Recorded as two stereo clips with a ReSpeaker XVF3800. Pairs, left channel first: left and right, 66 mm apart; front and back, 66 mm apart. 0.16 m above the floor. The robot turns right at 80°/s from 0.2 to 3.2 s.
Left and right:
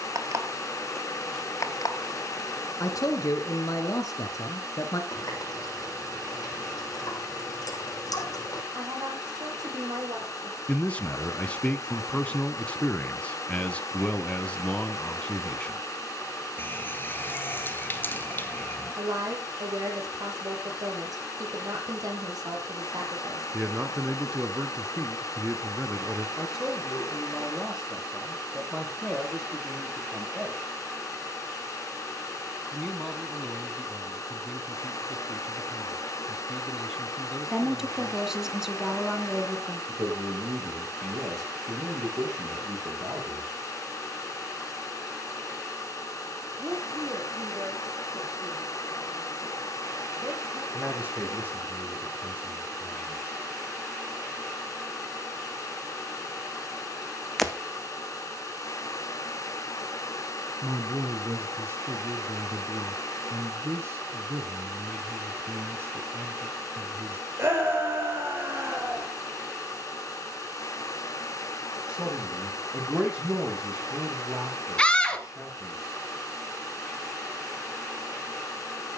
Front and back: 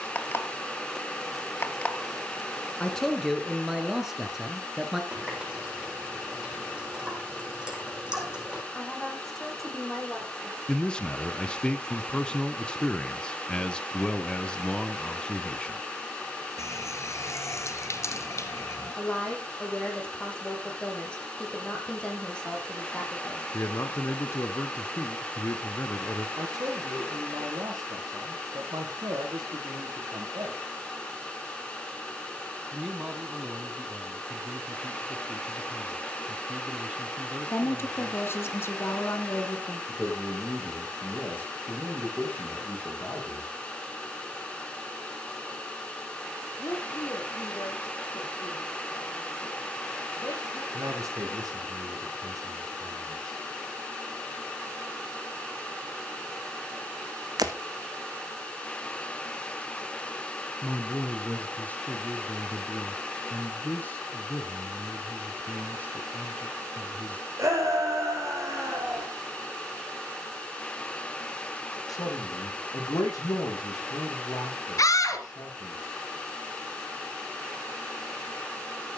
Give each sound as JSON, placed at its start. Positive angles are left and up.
{"t": 0.1, "sound": "an alarm clock", "azimuth_deg": -65, "distance_m": 1.3}
{"t": 2.8, "sound": "a man speaking", "azimuth_deg": 65, "distance_m": 2.5}
{"t": 5.1, "sound": "a running tap", "azimuth_deg": 105, "distance_m": 4.5}
{"t": 8.8, "sound": "a woman speaking", "azimuth_deg": -90, "distance_m": 9.5}
{"t": 10.7, "sound": "a man speaking", "azimuth_deg": 50, "distance_m": 1.1}
{"t": 16.6, "sound": "a running tap", "azimuth_deg": 35, "distance_m": 1.7}
{"t": 19.0, "sound": "a woman speaking", "azimuth_deg": -75, "distance_m": 7.5}
{"t": 23.5, "sound": "a man speaking", "azimuth_deg": -30, "distance_m": 1.6}
{"t": 26.4, "sound": "a man speaking", "azimuth_deg": -170, "distance_m": 7.5}
{"t": 32.7, "sound": "a man speaking", "azimuth_deg": 180, "distance_m": 1.5}
{"t": 37.5, "sound": "a woman speaking", "azimuth_deg": -15, "distance_m": 2.0}
{"t": 39.9, "sound": "a man speaking", "azimuth_deg": -65, "distance_m": 8.5}
{"t": 46.6, "sound": "a woman speaking", "azimuth_deg": -35, "distance_m": 4.0}
{"t": 50.7, "sound": "a man speaking", "azimuth_deg": -155, "distance_m": 5.5}
{"t": 57.4, "sound": "breaking glass", "azimuth_deg": 175, "distance_m": 2.0}
{"t": 60.6, "sound": "a man speaking", "azimuth_deg": -55, "distance_m": 1.7}
{"t": 67.4, "sound": "a shout", "azimuth_deg": -145, "distance_m": 6.5}
{"t": 71.9, "sound": "a man speaking", "azimuth_deg": -20, "distance_m": 6.5}
{"t": 74.8, "sound": "a scream", "azimuth_deg": 15, "distance_m": 3.0}